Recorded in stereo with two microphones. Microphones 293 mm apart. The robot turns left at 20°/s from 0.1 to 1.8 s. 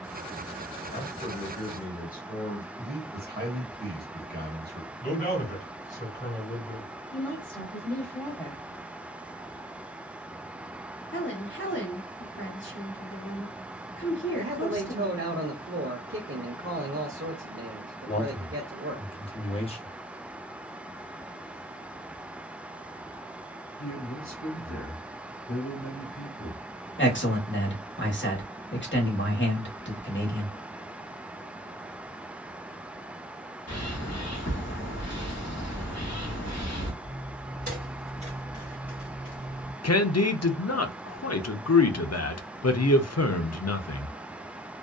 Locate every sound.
0.9 s a man speaking: 45° left (ahead or behind), 1.5 m; by 2.7 s 30° left (ahead or behind), 1.5 m
2.8 s a man speaking: 35° right (ahead or behind), 1.2 m
5.0 s a man speaking: 25° left (ahead or behind), 1.5 m
7.1 s a woman speaking: 5° left (ahead or behind), 1.3 m
11.1 s a woman speaking: 45° left (ahead or behind), 1.0 m
14.3 s a man speaking: 50° right (ahead or behind), 0.8 m
18.1 s a man speaking: 20° left (ahead or behind), 0.9 m
23.8 s a man speaking: 70° left (ahead or behind), 1.0 m
27.0 s a man speaking: 40° left (ahead or behind), 1.1 m
33.7 s a bird: 65° left (ahead or behind), 0.9 m
37.0 s footsteps: 45° right (ahead or behind), 1.8 m; by 39.7 s 15° left (ahead or behind), 1.4 m
39.8 s a man speaking: 65° left (ahead or behind), 0.5 m